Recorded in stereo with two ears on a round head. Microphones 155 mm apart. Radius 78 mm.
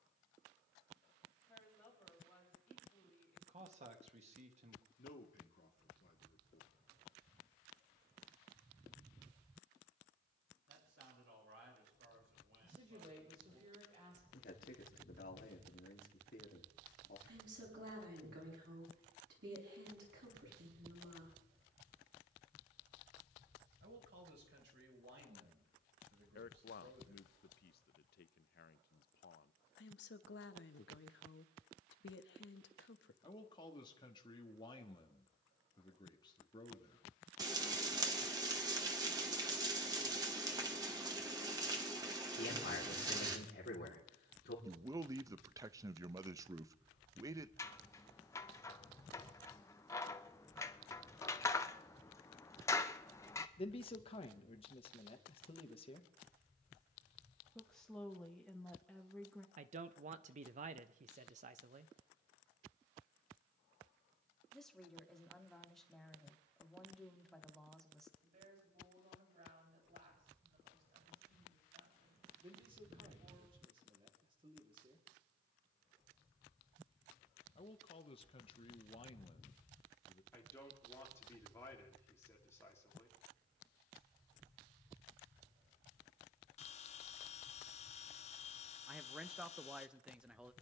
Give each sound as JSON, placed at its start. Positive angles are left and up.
{"t": 1.5, "sound": "a woman speaking", "side_deg": 10, "distance_m": 5.5}
{"t": 3.5, "sound": "a man speaking", "side_deg": -40, "distance_m": 1.7}
{"t": 5.0, "sound": "a man speaking", "side_deg": 55, "distance_m": 1.4}
{"t": 10.7, "sound": "a man speaking", "side_deg": -80, "distance_m": 5.0}
{"t": 12.6, "sound": "a woman speaking", "side_deg": -45, "distance_m": 4.5}
{"t": 14.3, "sound": "a man speaking", "side_deg": 50, "distance_m": 2.5}
{"t": 17.3, "sound": "a woman speaking", "side_deg": -70, "distance_m": 7.5}
{"t": 23.8, "sound": "a man speaking", "side_deg": -70, "distance_m": 4.0}
{"t": 26.4, "sound": "a man speaking", "side_deg": 60, "distance_m": 0.5}
{"t": 29.8, "sound": "a woman speaking", "side_deg": 70, "distance_m": 1.1}
{"t": 33.2, "sound": "a man speaking", "side_deg": 25, "distance_m": 1.3}
{"t": 37.4, "sound": "frying", "side_deg": -20, "distance_m": 1.4}
{"t": 42.4, "sound": "a man speaking", "side_deg": 55, "distance_m": 3.0}
{"t": 44.6, "sound": "a man speaking", "side_deg": -20, "distance_m": 0.5}
{"t": 47.6, "sound": "scissors", "side_deg": 20, "distance_m": 0.7}
{"t": 53.6, "sound": "a man speaking", "side_deg": 35, "distance_m": 1.2}
{"t": 57.5, "sound": "a woman speaking", "side_deg": 5, "distance_m": 0.9}
{"t": 59.6, "sound": "a man speaking", "side_deg": -45, "distance_m": 0.5}
{"t": 64.5, "sound": "a woman speaking", "side_deg": 5, "distance_m": 1.8}
{"t": 68.2, "sound": "a woman speaking", "side_deg": -55, "distance_m": 7.0}
{"t": 72.4, "sound": "a man speaking", "side_deg": -30, "distance_m": 2.5}
{"t": 77.5, "sound": "a man speaking", "side_deg": 30, "distance_m": 0.8}
{"t": 80.3, "sound": "a man speaking", "side_deg": 15, "distance_m": 2.5}
{"t": 86.6, "sound": "a bell", "side_deg": 40, "distance_m": 0.7}
{"t": 88.9, "sound": "a man speaking", "side_deg": -5, "distance_m": 0.5}